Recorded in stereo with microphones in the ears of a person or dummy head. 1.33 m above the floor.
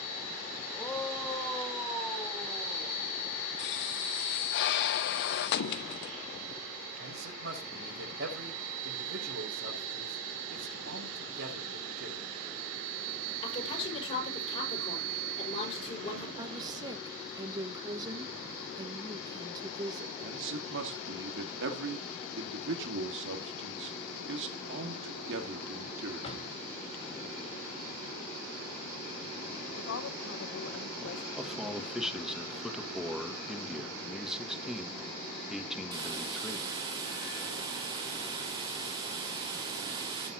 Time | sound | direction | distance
0.7 | a shout | 5° left (ahead or behind) | 1.4 m
3.6 | a pop | 55° left (ahead or behind) | 0.8 m
7.0 | a man speaking | 65° right (ahead or behind) | 5 m
13.4 | a woman speaking | 35° left (ahead or behind) | 5.5 m
16.4 | a woman speaking | 20° right (ahead or behind) | 1.6 m
20.2 | a man speaking | 65° right (ahead or behind) | 2.5 m
26.2 | a drawer | 30° left (ahead or behind) | 4 m
29.8 | a woman speaking | 80° left | 1.3 m
31.4 | a man speaking | centre (ahead or behind) | 1.7 m
35.9 | a hiss | 25° right (ahead or behind) | 1.6 m